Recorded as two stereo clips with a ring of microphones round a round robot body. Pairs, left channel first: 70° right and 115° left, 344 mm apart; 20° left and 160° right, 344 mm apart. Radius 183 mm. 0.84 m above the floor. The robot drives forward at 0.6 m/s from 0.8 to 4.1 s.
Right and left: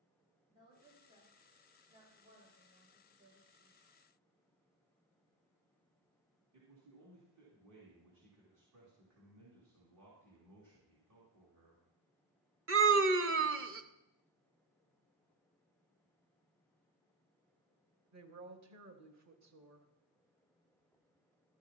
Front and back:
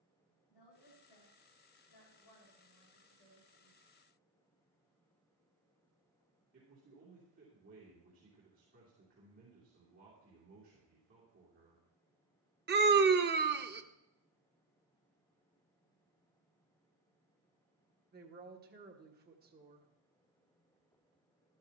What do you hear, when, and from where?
0.5 s a woman speaking: 35° left, 5.5 m; by 3.8 s 50° left, 4.5 m
6.5 s a man speaking: 150° left, 3.5 m
12.7 s a scream: 150° left, 1.0 m
18.1 s a woman speaking: 145° left, 1.6 m